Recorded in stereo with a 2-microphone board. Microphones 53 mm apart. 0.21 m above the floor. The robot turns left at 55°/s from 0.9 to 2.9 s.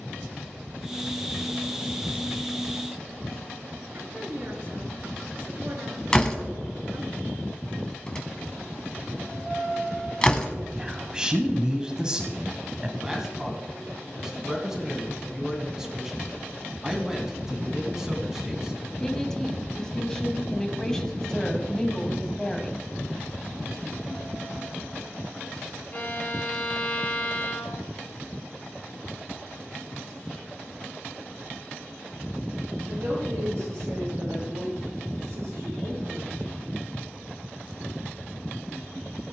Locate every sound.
3.9 s a woman speaking: 50° right (ahead or behind), 2.5 m
6.1 s a door slam: 20° left (ahead or behind), 1.5 m
10.8 s a man speaking: 15° right (ahead or behind), 1.0 m
13.0 s a man speaking: 10° right (ahead or behind), 2 m
19.0 s a woman speaking: 10° left (ahead or behind), 1.3 m
25.9 s a violin: 35° left (ahead or behind), 4.5 m
32.9 s a woman speaking: 70° right (ahead or behind), 5.5 m